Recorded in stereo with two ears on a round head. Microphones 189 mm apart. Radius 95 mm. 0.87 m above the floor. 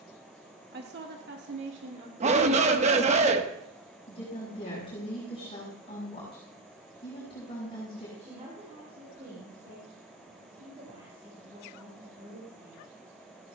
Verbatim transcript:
I saw the fascination of the did not dare to leave the shelf unwashed, even to run She downstairs. held the box in clean, sticky, keep the plastic bottle out of further sight.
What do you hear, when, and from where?
0.7 s a woman speaking: 50° right (ahead or behind), 1.3 m; by 2.1 s 60° right (ahead or behind), 2.0 m
2.2 s a shout: 30° right (ahead or behind), 1.0 m
4.1 s a woman speaking: 25° left (ahead or behind), 5 m
8.2 s a woman speaking: 30° right (ahead or behind), 4.5 m